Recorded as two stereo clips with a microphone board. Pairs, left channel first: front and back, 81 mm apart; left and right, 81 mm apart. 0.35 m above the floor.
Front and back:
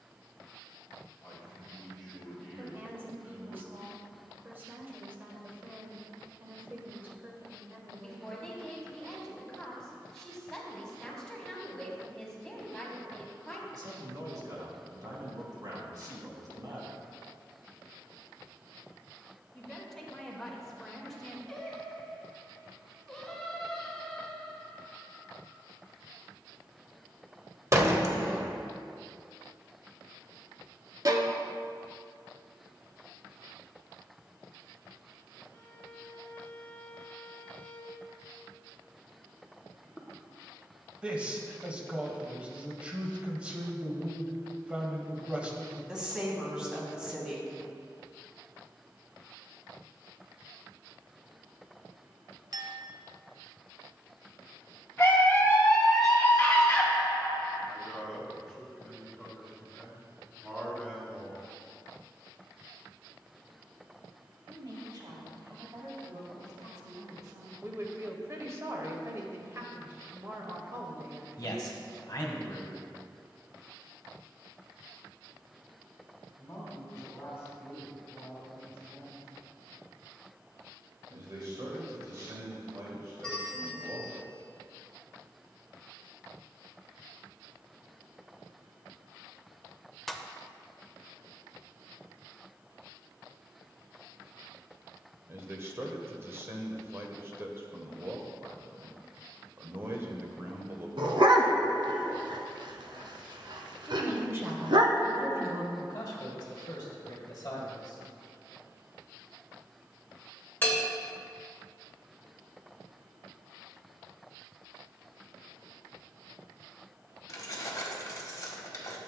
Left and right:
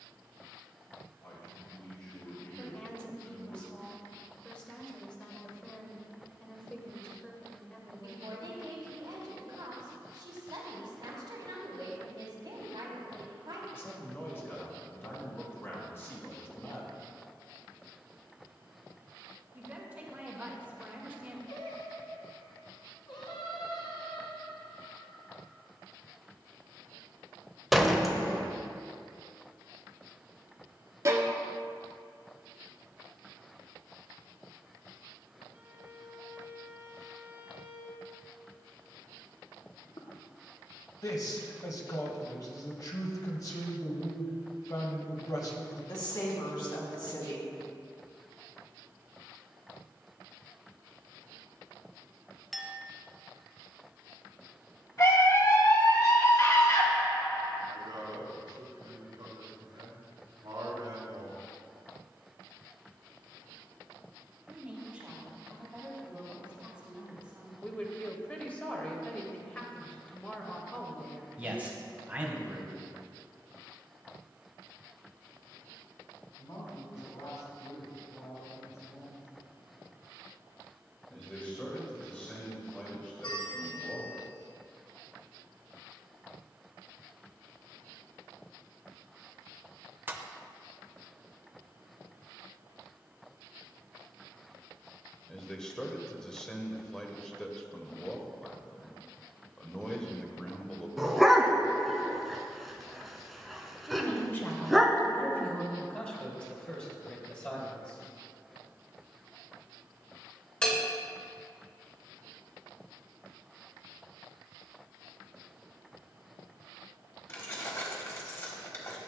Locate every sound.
1.2 s a man speaking: 85° left, 1.6 m
2.6 s a woman speaking: 150° left, 1.4 m
8.0 s a woman speaking: 80° right, 2.0 m
13.7 s a man speaking: 145° left, 2.5 m
19.5 s a woman speaking: 75° right, 1.3 m
21.5 s singing: 80° left, 1.2 m
27.7 s a door slam: straight behind, 1.0 m
31.1 s a violin: 140° right, 0.8 m
35.5 s a violin: 50° right, 1.9 m
39.6 s footsteps: 100° left, 1.1 m
41.0 s a man speaking: 110° left, 1.4 m
45.9 s a woman speaking: 100° left, 2 m
52.5 s a clink: straight behind, 0.8 m
55.0 s a scream: 60° left, 2.5 m
57.7 s a man speaking: 100° right, 2.5 m
64.5 s a woman speaking: 165° right, 2.5 m
67.6 s a woman speaking: 150° left, 1.3 m
71.4 s a man speaking: 30° right, 1.3 m
76.4 s a woman speaking: 65° left, 3 m
81.1 s a man speaking: 155° left, 1.9 m
83.2 s a bell: 80° left, 2.5 m
90.1 s a pop: 85° right, 0.5 m
95.3 s a man speaking: 165° left, 0.9 m
101.0 s a dog barking: straight behind, 0.8 m
103.9 s a woman speaking: 140° left, 1.4 m
105.8 s a man speaking: 25° left, 1.5 m
110.6 s a bell: 30° left, 1.3 m
117.3 s keys jangling: 35° left, 1.3 m